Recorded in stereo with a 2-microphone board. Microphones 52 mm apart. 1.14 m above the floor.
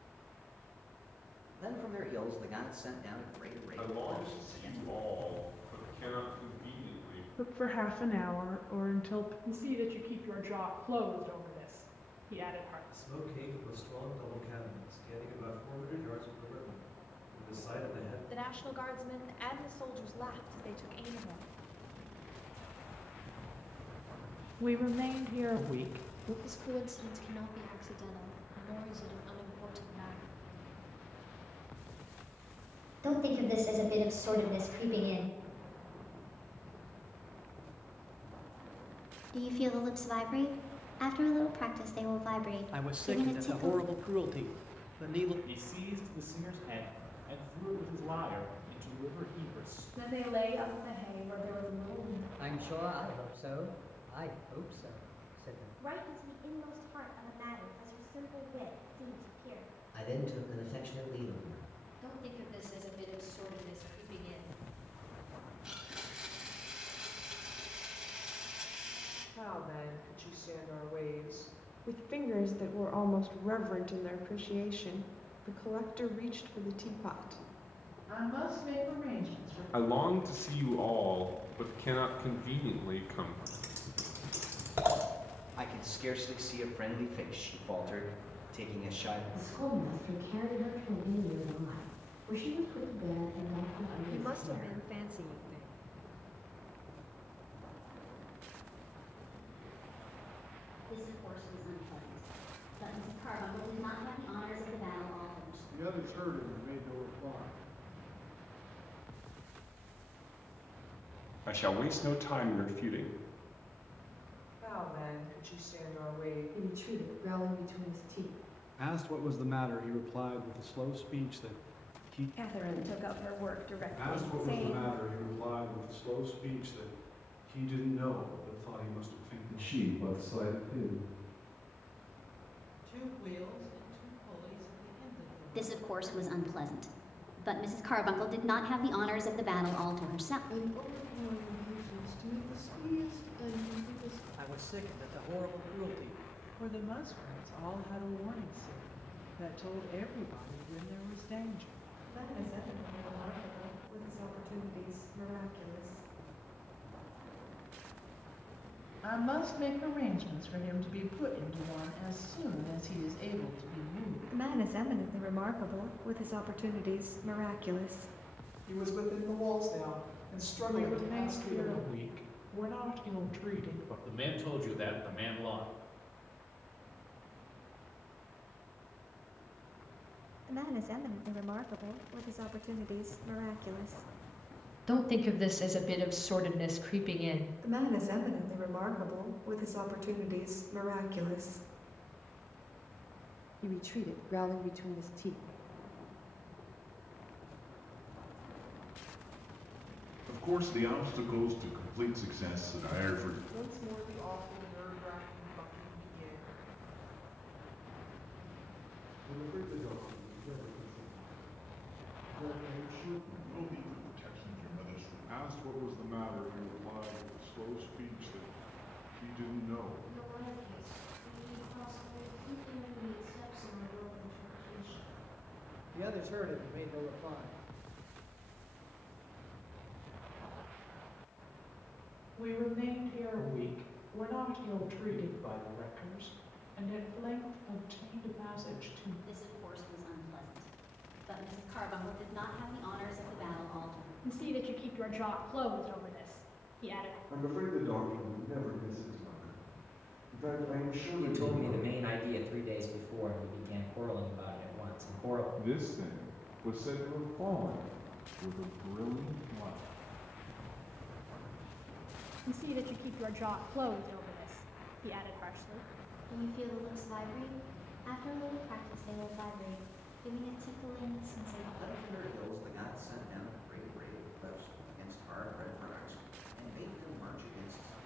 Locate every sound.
1.6 s a man speaking: 50° right (ahead or behind), 1.5 m; by 4.8 s 15° left (ahead or behind), 1.8 m
3.8 s a man speaking: 50° left (ahead or behind), 2 m
7.4 s a woman speaking: 20° left (ahead or behind), 0.6 m
9.4 s a woman speaking: 60° right (ahead or behind), 1.3 m
12.9 s a man speaking: 40° left (ahead or behind), 3 m
18.3 s a woman speaking: 25° left (ahead or behind), 0.8 m
24.6 s a woman speaking: 45° right (ahead or behind), 0.6 m
26.4 s a woman speaking: 5° right (ahead or behind), 1.2 m
33.0 s a woman speaking: 80° right, 2 m
39.3 s a woman speaking: 15° left (ahead or behind), 0.8 m
42.7 s a man speaking: 20° right (ahead or behind), 0.6 m
45.5 s a man speaking: 55° right (ahead or behind), 1.5 m
50.0 s a woman speaking: 55° right (ahead or behind), 2.5 m
52.4 s a man speaking: 35° right (ahead or behind), 1.0 m
55.8 s a woman speaking: 65° right (ahead or behind), 2.0 m
59.9 s a man speaking: 35° left (ahead or behind), 4 m
62.0 s a woman speaking: 10° left (ahead or behind), 3 m
65.6 s a blender: 15° right (ahead or behind), 1.0 m
69.3 s a woman speaking: 35° left (ahead or behind), 1.9 m
71.9 s a woman speaking: 25° left (ahead or behind), 0.9 m
78.1 s a woman speaking: 20° right (ahead or behind), 2 m
79.7 s a man speaking: 55° left (ahead or behind), 0.9 m
83.5 s scissors: 60° right (ahead or behind), 1.2 m
85.6 s a man speaking: 20° right (ahead or behind), 1.7 m
89.3 s a woman speaking: 85° right, 2.5 m
94.1 s a woman speaking: 30° right (ahead or behind), 0.6 m
100.9 s a woman speaking: 30° left (ahead or behind), 2 m
105.7 s a man speaking: 70° right (ahead or behind), 1.5 m
111.5 s a man speaking: 65° left (ahead or behind), 1.0 m
114.6 s a woman speaking: 45° left (ahead or behind), 2 m
116.5 s a woman speaking: 75° right (ahead or behind), 2.5 m
118.8 s a man speaking: 5° left (ahead or behind), 0.6 m
122.4 s a woman speaking: 45° left (ahead or behind), 0.9 m
124.0 s a man speaking: 15° left (ahead or behind), 3.5 m
129.5 s a man speaking: 25° left (ahead or behind), 4.5 m
132.8 s a man speaking: 30° left (ahead or behind), 3.5 m
135.6 s a woman speaking: 5° right (ahead or behind), 0.7 m
140.5 s a woman speaking: 65° left (ahead or behind), 1.4 m
144.4 s a man speaking: 70° right (ahead or behind), 0.9 m
146.6 s a woman speaking: 35° left (ahead or behind), 1.0 m
152.1 s a woman speaking: 45° right (ahead or behind), 3.5 m
159.0 s a woman speaking: 30° left (ahead or behind), 1.3 m
164.3 s a woman speaking: 40° right (ahead or behind), 0.8 m
168.7 s a woman speaking: 20° left (ahead or behind), 2.5 m
170.7 s a woman speaking: 5° left (ahead or behind), 1.5 m
174.1 s a man speaking: 10° left (ahead or behind), 2 m
180.5 s a woman speaking: 65° right (ahead or behind), 0.5 m
184.9 s a woman speaking: 5° right (ahead or behind), 0.8 m
187.6 s a woman speaking: 85° right, 1.5 m
193.6 s a woman speaking: 60° left (ahead or behind), 0.7 m
200.3 s a man speaking: 85° right, 1.3 m
203.5 s a woman speaking: 45° right (ahead or behind), 1.8 m
209.3 s a man speaking: 75° right (ahead or behind), 2.5 m
213.3 s a man speaking: 35° right (ahead or behind), 2.5 m
215.3 s a man speaking: 30° right (ahead or behind), 1.4 m
220.1 s a woman speaking: 20° left (ahead or behind), 4 m
225.9 s a man speaking: 55° right (ahead or behind), 0.9 m
232.4 s a woman speaking: 25° left (ahead or behind), 4 m
239.3 s a woman speaking: 5° right (ahead or behind), 3 m
244.2 s a woman speaking: 20° left (ahead or behind), 1.5 m
247.3 s a man speaking: 35° right (ahead or behind), 3 m
251.2 s a man speaking: 65° right (ahead or behind), 2.0 m
255.6 s a man speaking: 40° right (ahead or behind), 1.1 m
262.5 s a woman speaking: 70° right (ahead or behind), 0.5 m
266.3 s a woman speaking: 25° left (ahead or behind), 2.5 m
271.8 s a man speaking: 60° right (ahead or behind), 2.5 m